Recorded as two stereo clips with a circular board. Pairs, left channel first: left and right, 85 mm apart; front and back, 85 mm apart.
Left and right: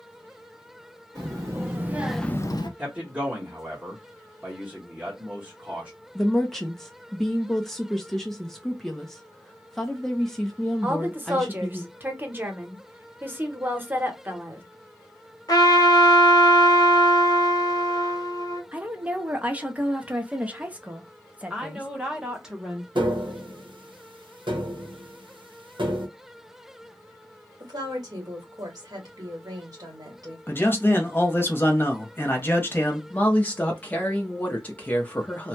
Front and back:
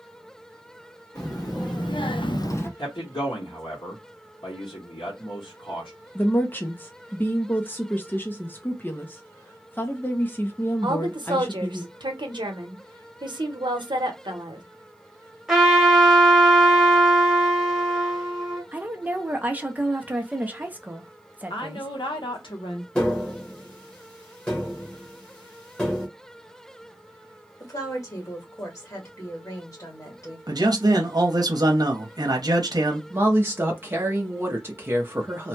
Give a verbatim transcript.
Kept it going, however, by using the utmost caution. The merchants, being both superstitious and scrupulous, thought if they received me on board, all but the soldiers, Turk and German, who seemed well set up fellows. I don't know where I shall go after I finish high school, said Grace. I know what I'd ought to run. The flower table, of course, had to be arranged on that day. But just then, all this was unknown, and I judged him. Molly stopped carrying water to care for her husband.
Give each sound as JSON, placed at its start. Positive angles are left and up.
{"t": 1.1, "sound": "a child speaking", "azimuth_deg": -45, "distance_m": 1.6}
{"t": 2.8, "sound": "a man speaking", "azimuth_deg": -15, "distance_m": 1.3}
{"t": 6.2, "sound": "a woman speaking", "azimuth_deg": 10, "distance_m": 0.5}
{"t": 10.8, "sound": "a woman speaking", "azimuth_deg": -155, "distance_m": 0.9}
{"t": 15.5, "sound": "a trumpet", "azimuth_deg": 95, "distance_m": 1.1}
{"t": 18.7, "sound": "a woman speaking", "azimuth_deg": -140, "distance_m": 0.6}
{"t": 21.5, "sound": "a woman speaking", "azimuth_deg": -10, "distance_m": 0.9}
{"t": 22.9, "sound": "tapping", "azimuth_deg": -80, "distance_m": 1.0}
{"t": 27.6, "sound": "a woman speaking", "azimuth_deg": -50, "distance_m": 1.5}
{"t": 30.5, "sound": "a man speaking", "azimuth_deg": 150, "distance_m": 0.9}
{"t": 33.1, "sound": "a woman speaking", "azimuth_deg": 145, "distance_m": 0.6}